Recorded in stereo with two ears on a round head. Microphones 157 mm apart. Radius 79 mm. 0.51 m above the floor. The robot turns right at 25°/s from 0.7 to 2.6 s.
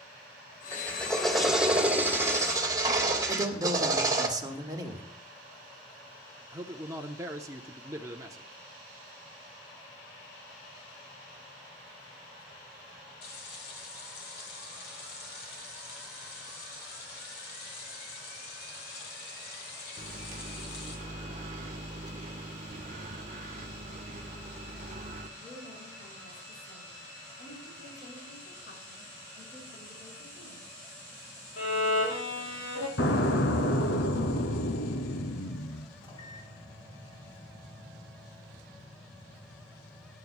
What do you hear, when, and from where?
0.7 s a drill: 165° left, 1.7 m; by 4.3 s 150° right, 1.7 m
3.3 s a man speaking: 25° right (ahead or behind), 1.5 m
6.5 s a man speaking: 20° right (ahead or behind), 0.7 m
13.2 s frying: 65° left (ahead or behind), 3.5 m
20.0 s a microwave: 45° right (ahead or behind), 1.0 m
25.4 s a woman speaking: 60° left (ahead or behind), 6 m
31.6 s a violin: 85° left, 5 m
33.0 s an explosion: 70° left (ahead or behind), 1.2 m
36.0 s a microwave: 25° left (ahead or behind), 3 m